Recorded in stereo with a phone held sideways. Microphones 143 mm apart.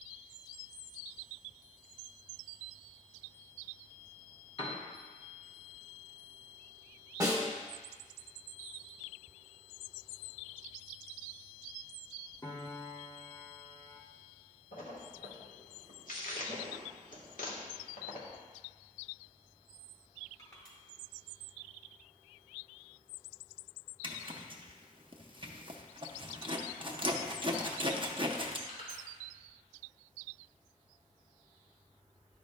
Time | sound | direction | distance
4.6 | a piano | 40° left (ahead or behind) | 1.5 m
7.2 | a snare drum | 25° right (ahead or behind) | 1.4 m
12.4 | a piano | 25° left (ahead or behind) | 1.0 m
14.7 | a splash | 75° left (ahead or behind) | 1.3 m
20.4 | crushing | 30° left (ahead or behind) | 2.0 m
24.0 | a zipper | 35° right (ahead or behind) | 0.6 m
28.7 | crushing | 65° left (ahead or behind) | 2.5 m